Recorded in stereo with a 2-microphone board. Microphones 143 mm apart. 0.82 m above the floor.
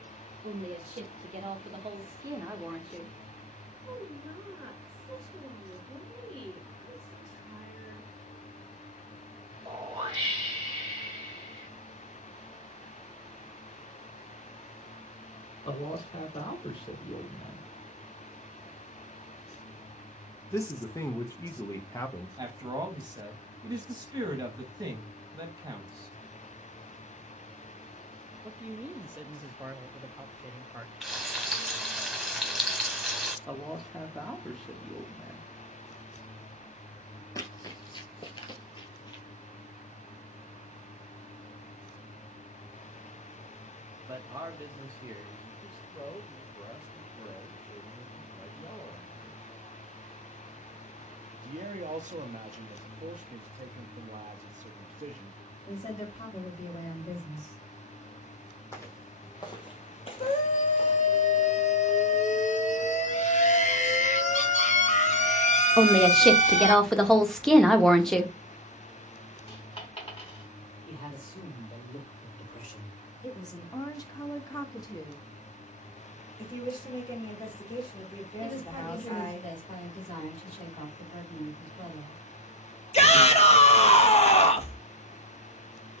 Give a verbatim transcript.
Only a shift to get off with a whole skin, I warrant you. Oh, not. Such a long way. I'm so tired. I've lost half hours, said the old man. This is a thing which easily happens. After all, he said, it is the spirit of the thing that counts. What do you mean, said Missus Bartlett with a palpitating heart. I lost half hours, said the old man. But our business here is to just throw the breast of bread shaving with red yellow. Dieri also imagined that the portions taken from lads in circumcision. They said their papa would be away on business. Only a shift to get off with a whole skin, I warrant you. He had assumed a look of depression. It was an orange-colored cockatoo. If you wish to make any investigation of the affairs of the house, I... this by a desire to shake off the burden of his brother. Get off!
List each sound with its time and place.
0.4 s a woman speaking: 65° right (ahead or behind), 1.3 m; by 3.1 s 10° left (ahead or behind), 0.9 m
3.9 s a woman speaking: centre (ahead or behind), 1.6 m
9.7 s a whoosh: 35° right (ahead or behind), 1.5 m
15.7 s a man speaking: 45° left (ahead or behind), 2 m
20.5 s a man speaking: 20° left (ahead or behind), 0.6 m
22.4 s a man speaking: 30° right (ahead or behind), 1.2 m
28.4 s a man speaking: 10° right (ahead or behind), 0.5 m
31.0 s frying: centre (ahead or behind), 0.9 m
33.5 s a man speaking: centre (ahead or behind), 0.7 m
37.4 s running footsteps: 25° left (ahead or behind), 1.0 m; by 39.2 s 30° left (ahead or behind), 1.3 m
44.1 s a man speaking: 20° right (ahead or behind), 0.6 m
45.6 s a man speaking: 30° left (ahead or behind), 0.9 m
51.3 s a man speaking: 60° right (ahead or behind), 0.6 m
55.7 s a woman speaking: 55° left (ahead or behind), 2 m
58.7 s footsteps: 20° left (ahead or behind), 1.5 m; by 61.1 s 30° left (ahead or behind), 1.4 m
60.2 s a scream: 60° left (ahead or behind), 0.7 m
65.8 s a woman speaking: 5° left (ahead or behind), 0.8 m
69.5 s a dropped coin: 45° left (ahead or behind), 1.2 m
70.9 s a man speaking: 60° left (ahead or behind), 2 m
73.2 s a woman speaking: 25° left (ahead or behind), 0.9 m
76.4 s a woman speaking: 30° left (ahead or behind), 1.5 m
78.4 s a woman speaking: 65° left (ahead or behind), 2.5 m
82.9 s a shout: 50° left (ahead or behind), 0.7 m